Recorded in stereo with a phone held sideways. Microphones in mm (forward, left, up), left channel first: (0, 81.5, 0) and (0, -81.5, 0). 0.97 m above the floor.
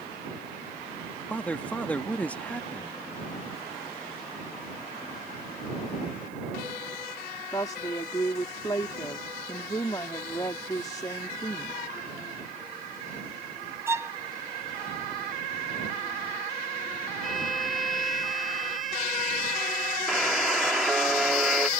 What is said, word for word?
Father, Father, what has happened? Thus they agree with Plato, from whom I have read these same things.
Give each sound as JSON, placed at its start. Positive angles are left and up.
{"t": 1.3, "sound": "a man speaking", "side_deg": 10}
{"t": 7.5, "sound": "a woman speaking", "side_deg": 25}
{"t": 13.9, "sound": "a violin", "side_deg": -15}
{"t": 17.2, "sound": "a violin", "side_deg": 0}
{"t": 20.1, "sound": "a buzzer", "side_deg": 0}